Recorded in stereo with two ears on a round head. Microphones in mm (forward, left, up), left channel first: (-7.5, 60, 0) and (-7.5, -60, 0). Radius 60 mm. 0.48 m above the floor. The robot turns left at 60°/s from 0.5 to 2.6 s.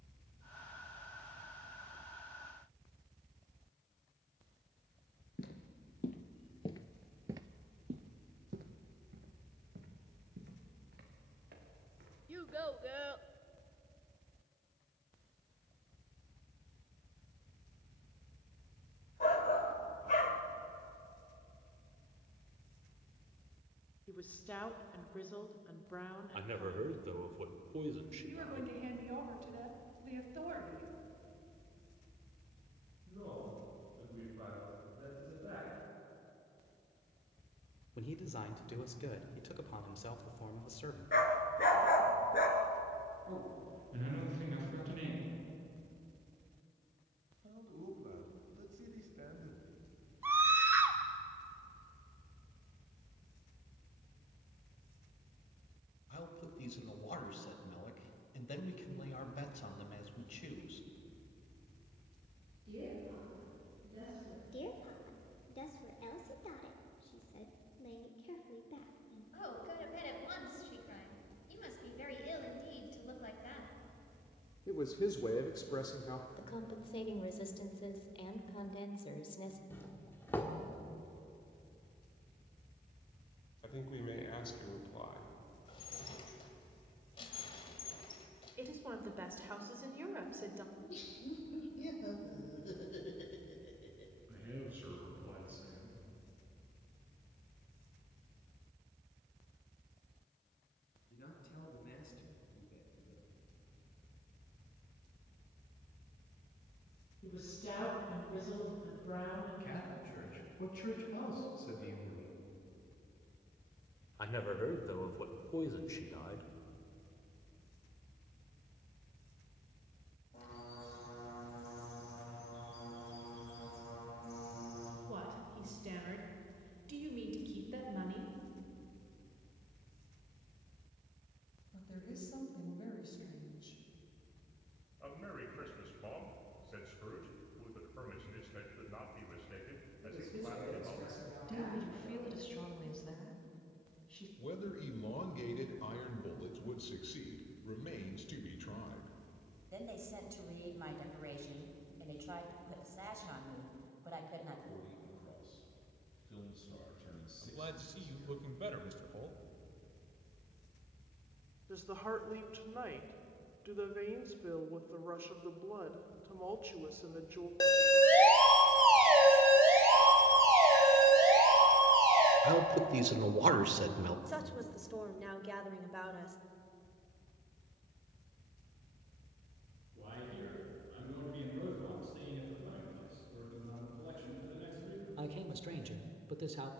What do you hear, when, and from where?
5.4 s footsteps: 75° left (ahead or behind), 1.5 m; by 13.1 s 80° right, 5.5 m
12.3 s a child speaking: 10° right (ahead or behind), 0.6 m
19.2 s a shout: 55° left (ahead or behind), 1.8 m
24.1 s a woman speaking: 15° left (ahead or behind), 0.9 m
26.3 s a man speaking: 45° right (ahead or behind), 1.4 m
28.2 s a woman speaking: 65° right (ahead or behind), 3 m
33.1 s a man speaking: 35° right (ahead or behind), 6.5 m
38.0 s a man speaking: 45° left (ahead or behind), 1.4 m
41.1 s a dog barking: 75° left (ahead or behind), 2.5 m
43.3 s a man speaking: 55° right (ahead or behind), 6 m
47.4 s a man speaking: 60° right (ahead or behind), 2.5 m
50.2 s a scream: 15° right (ahead or behind), 1.3 m
56.1 s a man speaking: 60° left (ahead or behind), 2 m
62.6 s a woman speaking: 40° right (ahead or behind), 8 m
64.5 s a woman speaking: 45° left (ahead or behind), 1.2 m
69.3 s a woman speaking: 60° left (ahead or behind), 3 m
74.7 s a man speaking: 30° left (ahead or behind), 1.0 m
76.4 s a woman speaking: 40° left (ahead or behind), 1.8 m
79.7 s a doorbell: 15° left (ahead or behind), 1.7 m
83.6 s a man speaking: 35° left (ahead or behind), 2 m
85.7 s dishes clattering: 40° left (ahead or behind), 1.6 m
88.6 s a woman speaking: 15° right (ahead or behind), 2 m
90.8 s laughter: 60° left (ahead or behind), 2.5 m
94.3 s a man speaking: 15° right (ahead or behind), 7.5 m
101.1 s a man speaking: 75° left (ahead or behind), 4 m
107.2 s a woman speaking: 45° left (ahead or behind), 5 m
109.6 s a man speaking: 65° left (ahead or behind), 5.5 m
114.2 s a man speaking: 25° left (ahead or behind), 1.4 m
120.3 s a bird: 45° left (ahead or behind), 8.5 m
125.1 s a woman speaking: 55° right (ahead or behind), 2 m
131.7 s a woman speaking: 35° left (ahead or behind), 3.5 m
135.0 s a man speaking: 5° left (ahead or behind), 2.5 m
140.0 s a man speaking: 60° right (ahead or behind), 8 m
141.5 s a woman speaking: 5° left (ahead or behind), 3.5 m
144.4 s a man speaking: 50° left (ahead or behind), 1.5 m
149.7 s a woman speaking: 20° right (ahead or behind), 3 m
154.7 s a man speaking: 40° left (ahead or behind), 3 m
157.4 s a man speaking: 45° right (ahead or behind), 1.6 m
161.7 s a woman speaking: 15° right (ahead or behind), 1.3 m
167.6 s a siren: 30° left (ahead or behind), 2 m; by 172.3 s 35° right (ahead or behind), 6.5 m
172.4 s a man speaking: 55° right (ahead or behind), 1.2 m
174.3 s a woman speaking: centre (ahead or behind), 1.5 m
179.9 s a man speaking: 55° right (ahead or behind), 8 m
185.2 s a man speaking: 45° right (ahead or behind), 1.4 m